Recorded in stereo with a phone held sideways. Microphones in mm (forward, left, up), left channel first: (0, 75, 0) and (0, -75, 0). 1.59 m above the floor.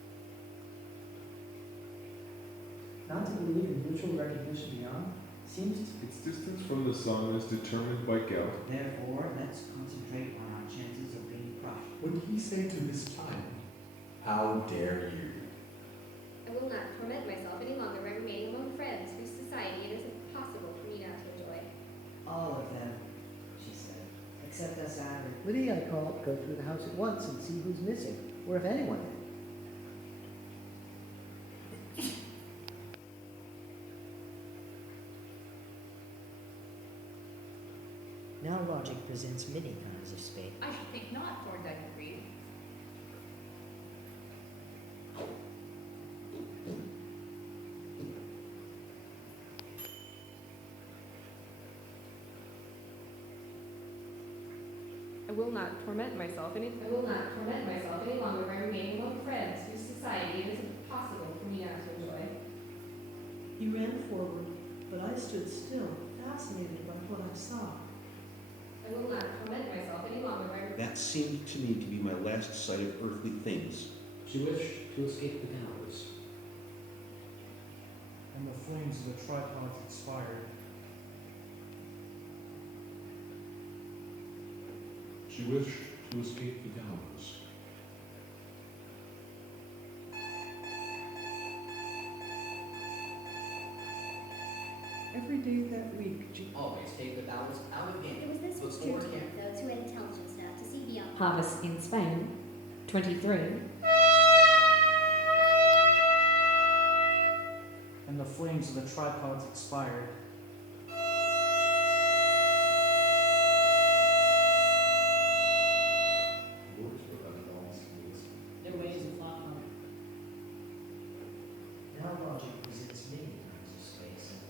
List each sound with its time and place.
3.1 s a man speaking: 20° right (ahead or behind), 2 m
6.0 s a man speaking: 80° left, 0.7 m
8.7 s a man speaking: 55° right (ahead or behind), 0.9 m
12.0 s a man speaking: 40° left (ahead or behind), 1.8 m
16.5 s a woman speaking: 80° left, 0.9 m
22.3 s a man speaking: 45° left (ahead or behind), 0.9 m
25.4 s a man speaking: 10° left (ahead or behind), 0.5 m
31.7 s a sneeze: 10° left (ahead or behind), 1.0 m
38.4 s a man speaking: 50° right (ahead or behind), 0.6 m
40.6 s a woman speaking: 80° left, 0.9 m
45.1 s tape being pulled: 30° left (ahead or behind), 1.1 m
49.8 s a microwave: 10° right (ahead or behind), 1.8 m
55.3 s a woman speaking: 10° left (ahead or behind), 0.6 m
56.8 s a woman speaking: 15° right (ahead or behind), 1.8 m
63.6 s a woman speaking: 45° right (ahead or behind), 1.1 m
68.8 s a woman speaking: 30° left (ahead or behind), 3 m
70.8 s a man speaking: 50° left (ahead or behind), 0.8 m
74.3 s a man speaking: 65° left (ahead or behind), 0.9 m
78.3 s a man speaking: 70° right (ahead or behind), 0.6 m
85.3 s a man speaking: 5° left (ahead or behind), 2.5 m
90.1 s an alarm clock: 20° right (ahead or behind), 1.8 m
95.1 s a woman speaking: 65° right (ahead or behind), 0.6 m
96.5 s a man speaking: 60° right (ahead or behind), 2.5 m
98.2 s a woman speaking: 75° left (ahead or behind), 0.9 m
101.2 s a woman speaking: 40° left (ahead or behind), 0.5 m
103.8 s a trumpet: 70° right (ahead or behind), 1.3 m
108.1 s a man speaking: 20° left (ahead or behind), 0.7 m
110.9 s a violin: 45° left (ahead or behind), 1.9 m
116.7 s a man speaking: 55° right (ahead or behind), 1.2 m
118.6 s a man speaking: 60° right (ahead or behind), 1.0 m
121.9 s a man speaking: 65° right (ahead or behind), 1.8 m